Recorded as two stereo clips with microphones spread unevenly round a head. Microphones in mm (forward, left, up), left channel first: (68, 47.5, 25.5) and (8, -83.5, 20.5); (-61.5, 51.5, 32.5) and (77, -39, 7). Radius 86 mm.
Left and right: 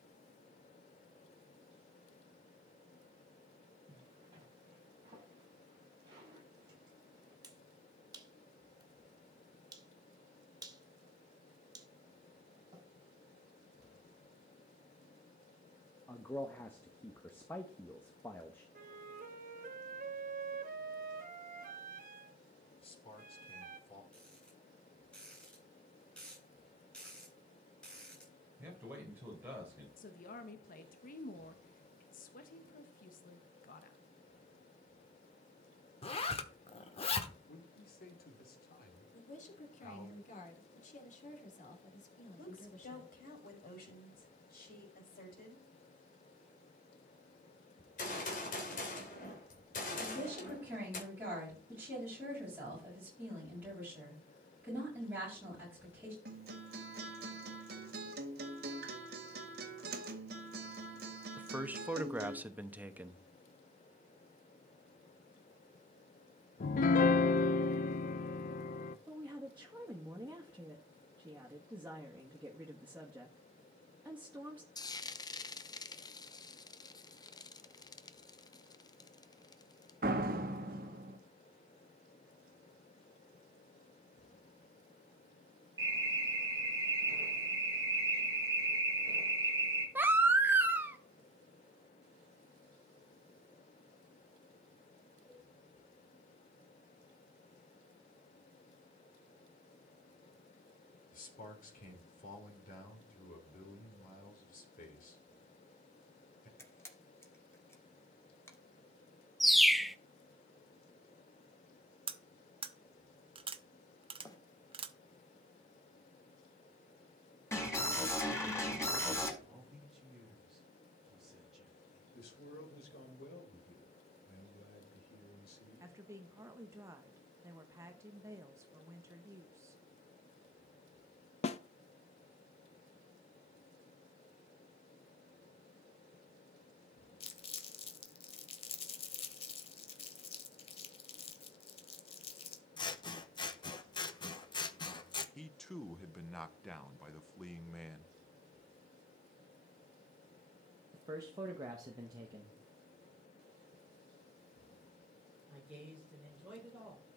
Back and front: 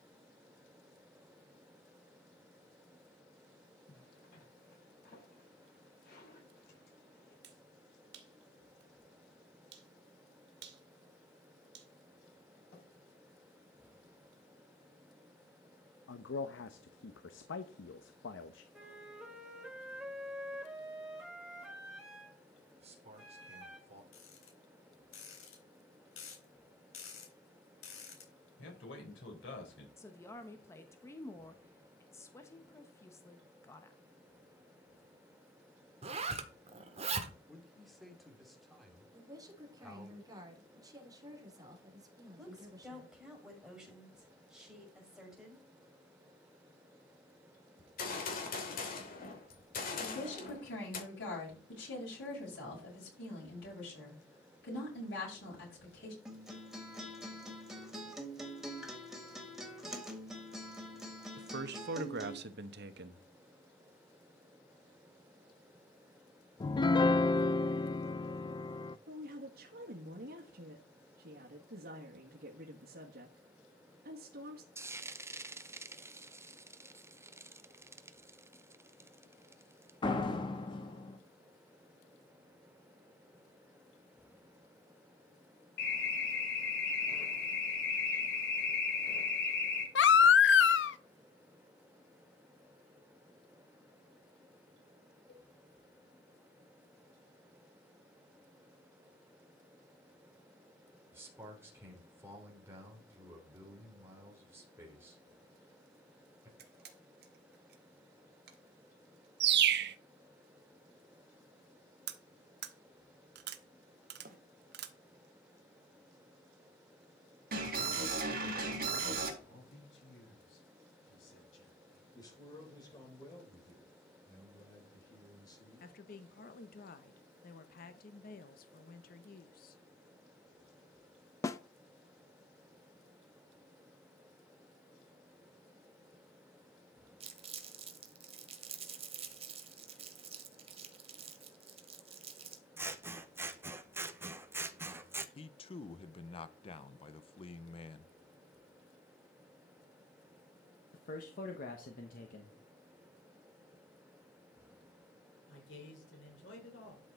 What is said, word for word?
A girl has to keep her spike heels filed. Sparks can fall. You have to wait until dusk. So the army played three more, and sweating profusely got out. What did he say to this child? The bishop was carrying her guard, but she had assured herself of his feelings. Looks don't count with oceans, she asserted. The bishop was carrying her guard, but she had assured herself of his feeling in Derbyshire, but not in rational expectation. The first photographs had been taken. Well, we had a charming morning after it, she added, desiring to get rid of the subject. And storms... Sparks came falling down through a billion miles of space. All these years, he said gently. This world has gone well with you. I'm glad to hear and see. After being partly dried, they were packed in bales for winter use. He too had been knocked down by the fleeing man. The first photographs had been taken. I gazed and enjoyed it all.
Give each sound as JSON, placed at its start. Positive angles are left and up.
{"t": 3.9, "sound": "a zipper", "azimuth_deg": 180, "distance_m": 6.0}
{"t": 7.4, "sound": "a finger snap", "azimuth_deg": -50, "distance_m": 1.9}
{"t": 12.7, "sound": "a bird", "azimuth_deg": 175, "distance_m": 5.0}
{"t": 16.1, "sound": "a man speaking", "azimuth_deg": 145, "distance_m": 0.9}
{"t": 18.7, "sound": "a flute", "azimuth_deg": -120, "distance_m": 2.0}
{"t": 22.8, "sound": "a man speaking", "azimuth_deg": 15, "distance_m": 4.0}
{"t": 24.1, "sound": "a rattle", "azimuth_deg": 150, "distance_m": 4.0}
{"t": 28.6, "sound": "a man speaking", "azimuth_deg": 165, "distance_m": 3.5}
{"t": 30.0, "sound": "a woman speaking", "azimuth_deg": 70, "distance_m": 1.3}
{"t": 36.0, "sound": "a zipper", "azimuth_deg": 20, "distance_m": 1.2}
{"t": 37.5, "sound": "a man speaking", "azimuth_deg": 55, "distance_m": 2.5}
{"t": 39.1, "sound": "a woman speaking", "azimuth_deg": 35, "distance_m": 3.0}
{"t": 42.4, "sound": "a woman speaking", "azimuth_deg": 55, "distance_m": 5.5}
{"t": 47.8, "sound": "a gunshot", "azimuth_deg": 110, "distance_m": 3.0}
{"t": 50.0, "sound": "a woman speaking", "azimuth_deg": 165, "distance_m": 8.0}
{"t": 56.2, "sound": "a guitar", "azimuth_deg": -125, "distance_m": 1.7}
{"t": 61.4, "sound": "a man speaking", "azimuth_deg": -35, "distance_m": 1.1}
{"t": 66.6, "sound": "a piano", "azimuth_deg": 80, "distance_m": 0.5}
{"t": 69.1, "sound": "a woman speaking", "azimuth_deg": -35, "distance_m": 1.9}
{"t": 74.8, "sound": "frying", "azimuth_deg": 20, "distance_m": 0.8}
{"t": 80.0, "sound": "a door slam", "azimuth_deg": -150, "distance_m": 1.1}
{"t": 85.8, "sound": "an alarm", "azimuth_deg": 175, "distance_m": 5.5}
{"t": 90.0, "sound": "a baby crying", "azimuth_deg": 165, "distance_m": 0.6}
{"t": 95.3, "sound": "a cowbell", "azimuth_deg": 145, "distance_m": 4.5}
{"t": 101.1, "sound": "a man speaking", "azimuth_deg": 45, "distance_m": 3.5}
{"t": 106.6, "sound": "a camera shutter", "azimuth_deg": -5, "distance_m": 1.9}
{"t": 109.4, "sound": "a bird", "azimuth_deg": -25, "distance_m": 0.7}
{"t": 112.1, "sound": "cutlery clinking", "azimuth_deg": -60, "distance_m": 0.9}
{"t": 114.2, "sound": "a bird", "azimuth_deg": 0, "distance_m": 1.9}
{"t": 117.5, "sound": "an alarm", "azimuth_deg": -5, "distance_m": 4.0}
{"t": 119.4, "sound": "a man speaking", "azimuth_deg": 155, "distance_m": 7.5}
{"t": 122.1, "sound": "a man speaking", "azimuth_deg": 80, "distance_m": 4.0}
{"t": 125.8, "sound": "a woman speaking", "azimuth_deg": 180, "distance_m": 1.1}
{"t": 131.4, "sound": "a snare drum", "azimuth_deg": 75, "distance_m": 0.7}
{"t": 137.2, "sound": "crumpling", "azimuth_deg": 25, "distance_m": 1.4}
{"t": 142.8, "sound": "scissors", "azimuth_deg": 25, "distance_m": 0.9}
{"t": 145.3, "sound": "a man speaking", "azimuth_deg": 155, "distance_m": 0.8}
{"t": 150.9, "sound": "a man speaking", "azimuth_deg": -175, "distance_m": 1.3}
{"t": 155.5, "sound": "a man speaking", "azimuth_deg": 165, "distance_m": 4.5}